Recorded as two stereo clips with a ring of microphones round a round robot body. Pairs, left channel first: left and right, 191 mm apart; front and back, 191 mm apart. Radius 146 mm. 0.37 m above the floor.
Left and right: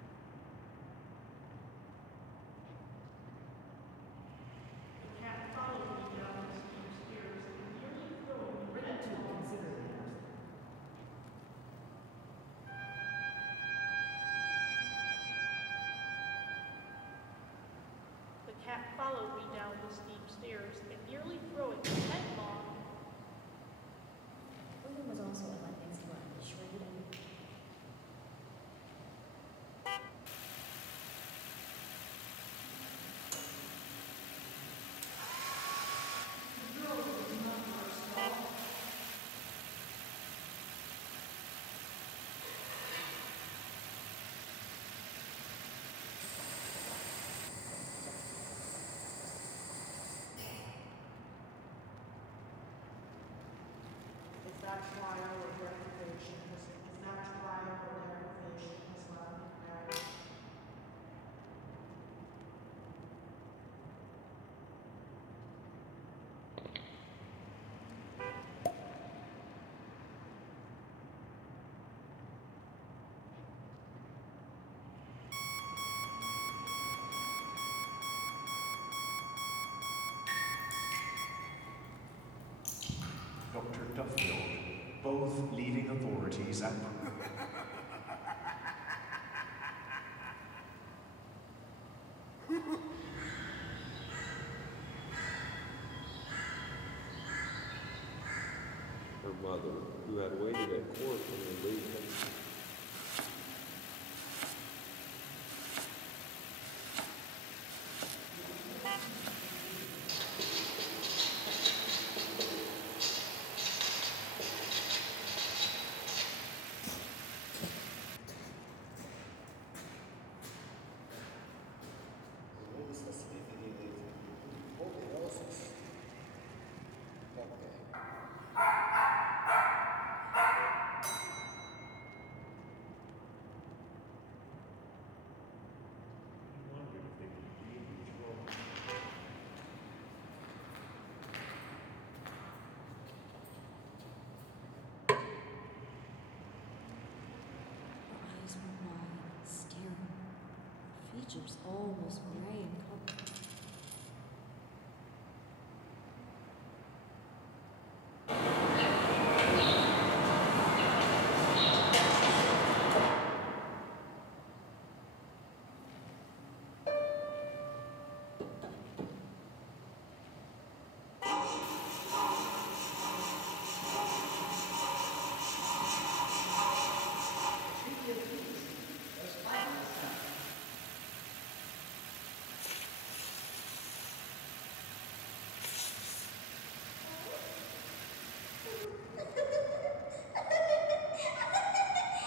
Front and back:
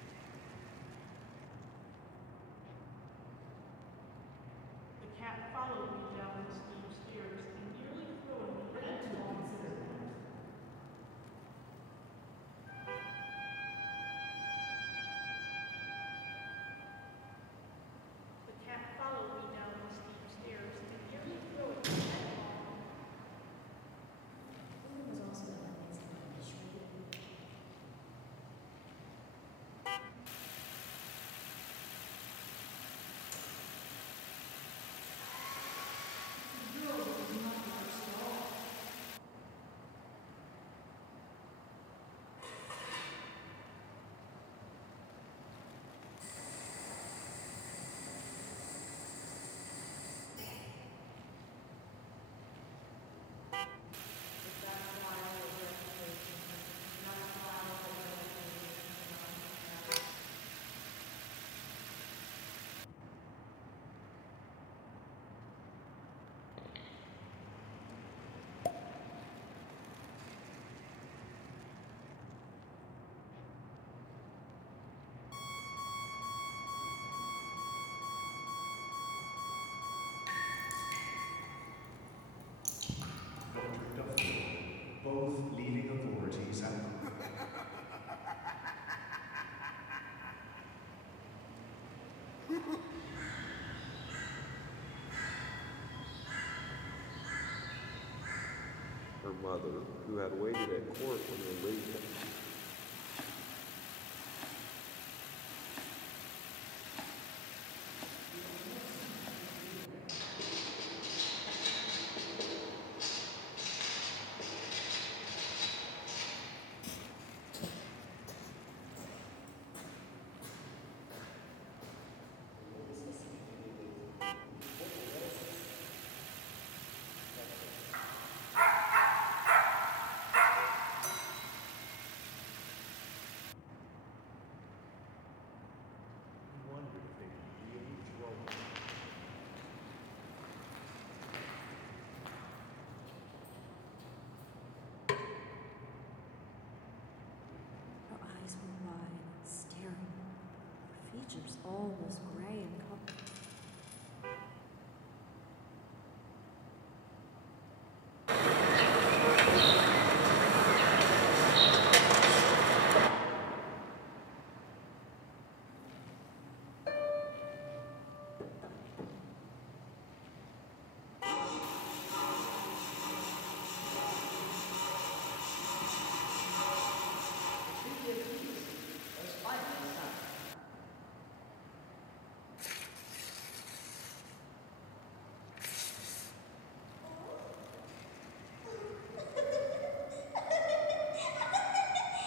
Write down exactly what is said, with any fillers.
The cat followed me down the steep stairs and nearly threw me right headlong. The cat followed me down the steep stairs and nearly threw it headlong. William was also in my things going to shred it. That's why our reputation is, that's why our reputation is not matters. Doctor Duffield, both leading authorities and... Her mother, who had waited at court when the late had... Features almost gray in color.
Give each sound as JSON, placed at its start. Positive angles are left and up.
{"t": 5.0, "sound": "a woman speaking", "azimuth_deg": 95, "distance_m": 3.0}
{"t": 8.7, "sound": "a man speaking", "azimuth_deg": -135, "distance_m": 3.5}
{"t": 12.7, "sound": "a trumpet", "azimuth_deg": -45, "distance_m": 2.0}
{"t": 18.5, "sound": "a woman speaking", "azimuth_deg": -5, "distance_m": 2.0}
{"t": 21.8, "sound": "an explosion", "azimuth_deg": -150, "distance_m": 1.0}
{"t": 24.8, "sound": "a woman speaking", "azimuth_deg": -10, "distance_m": 2.5}
{"t": 27.1, "sound": "a finger snap", "azimuth_deg": -175, "distance_m": 1.0}
{"t": 33.3, "sound": "a microwave", "azimuth_deg": -35, "distance_m": 1.3}
{"t": 35.0, "sound": "a hair dryer", "azimuth_deg": -80, "distance_m": 1.1}
{"t": 36.4, "sound": "a woman speaking", "azimuth_deg": 135, "distance_m": 4.5}
{"t": 42.4, "sound": "dishes clattering", "azimuth_deg": 75, "distance_m": 2.5}
{"t": 46.2, "sound": "boiling", "azimuth_deg": 25, "distance_m": 5.0}
{"t": 50.4, "sound": "a clunk", "azimuth_deg": 75, "distance_m": 3.0}
{"t": 54.4, "sound": "a woman speaking", "azimuth_deg": 35, "distance_m": 1.5}
{"t": 56.8, "sound": "a woman speaking", "azimuth_deg": -130, "distance_m": 5.0}
{"t": 59.9, "sound": "a camera shutter", "azimuth_deg": 135, "distance_m": 0.6}
{"t": 66.6, "sound": "breathing", "azimuth_deg": -45, "distance_m": 0.8}
{"t": 68.7, "sound": "a pop", "azimuth_deg": 45, "distance_m": 0.6}
{"t": 75.3, "sound": "an alarm clock", "azimuth_deg": -70, "distance_m": 1.4}
{"t": 80.3, "sound": "dripping", "azimuth_deg": 110, "distance_m": 2.0}
{"t": 83.5, "sound": "a man speaking", "azimuth_deg": 0, "distance_m": 3.0}
{"t": 87.0, "sound": "laughter", "azimuth_deg": 40, "distance_m": 0.8}
{"t": 92.9, "sound": "a bird", "azimuth_deg": -160, "distance_m": 4.5}
{"t": 99.2, "sound": "a man speaking", "azimuth_deg": 60, "distance_m": 0.9}
{"t": 102.1, "sound": "chopping", "azimuth_deg": -90, "distance_m": 0.6}
{"t": 108.3, "sound": "a man speaking", "azimuth_deg": 140, "distance_m": 4.5}
{"t": 110.1, "sound": "writing", "azimuth_deg": -40, "distance_m": 2.0}
{"t": 116.8, "sound": "footsteps", "azimuth_deg": 15, "distance_m": 0.7}
{"t": 122.5, "sound": "a man speaking", "azimuth_deg": -55, "distance_m": 1.6}
{"t": 127.9, "sound": "a dog barking", "azimuth_deg": 165, "distance_m": 0.9}
{"t": 131.0, "sound": "a bell", "azimuth_deg": 180, "distance_m": 1.7}
{"t": 136.5, "sound": "a man speaking", "azimuth_deg": 120, "distance_m": 1.3}
{"t": 138.5, "sound": "footsteps", "azimuth_deg": 90, "distance_m": 5.0}
{"t": 145.1, "sound": "a snare drum", "azimuth_deg": -10, "distance_m": 0.6}
{"t": 148.1, "sound": "a woman speaking", "azimuth_deg": 70, "distance_m": 0.9}
{"t": 153.1, "sound": "a dropped coin", "azimuth_deg": -25, "distance_m": 0.8}
{"t": 158.3, "sound": "a bird", "azimuth_deg": 150, "distance_m": 0.8}
{"t": 166.9, "sound": "a piano", "azimuth_deg": 40, "distance_m": 1.3}
{"t": 168.4, "sound": "tapping", "azimuth_deg": -65, "distance_m": 0.5}
{"t": 171.2, "sound": "dishes clattering", "azimuth_deg": -20, "distance_m": 2.0}
{"t": 177.7, "sound": "a man speaking", "azimuth_deg": 65, "distance_m": 4.0}
{"t": 182.6, "sound": "tearing paper", "azimuth_deg": 30, "distance_m": 0.6}
{"t": 187.0, "sound": "laughter", "azimuth_deg": 55, "distance_m": 2.5}